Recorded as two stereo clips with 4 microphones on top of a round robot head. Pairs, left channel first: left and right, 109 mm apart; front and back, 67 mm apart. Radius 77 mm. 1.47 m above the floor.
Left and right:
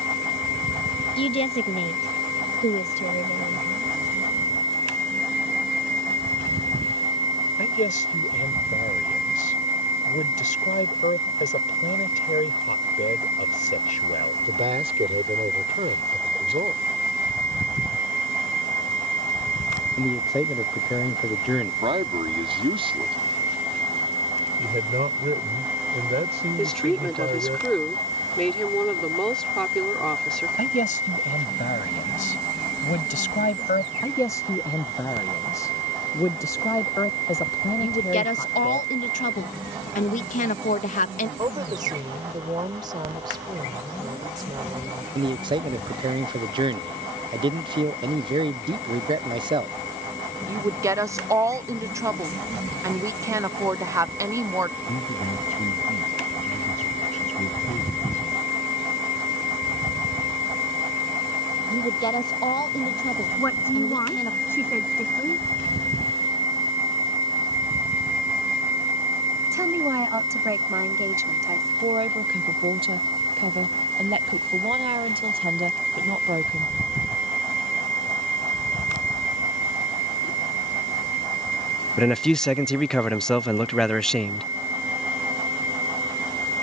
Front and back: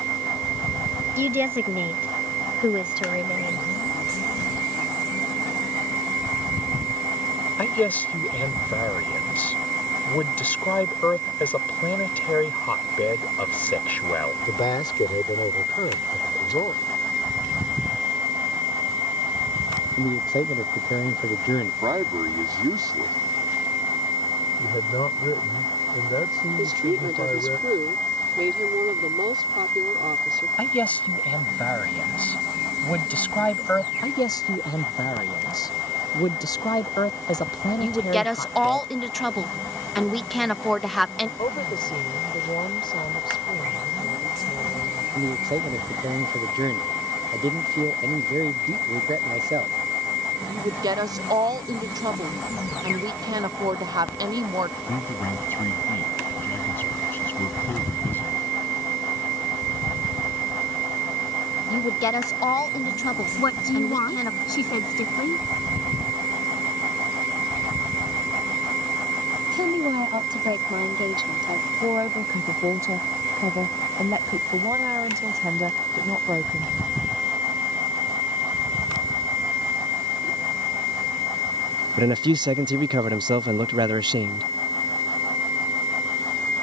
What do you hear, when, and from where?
1.2 s a woman speaking: 130° left; by 3.6 s 95° left
7.6 s a man speaking: 65° left
14.5 s a man speaking: 45° right
20.0 s a man speaking: straight ahead
21.8 s a man speaking: 130° right
24.6 s a man speaking: 45° right
26.6 s a woman speaking: 175° left
30.6 s a man speaking: 65° left
34.0 s a man speaking: 20° left
37.8 s a woman speaking: 90° left
41.4 s a woman speaking: 30° right
45.1 s a man speaking: 135° right
50.5 s a woman speaking: 155° right
54.9 s a man speaking: 60° left
61.7 s a woman speaking: 30° left
63.4 s a woman speaking: 15° left
69.5 s a woman speaking: 150° right
71.8 s a woman speaking: 125° right
82.0 s a man speaking: 175° left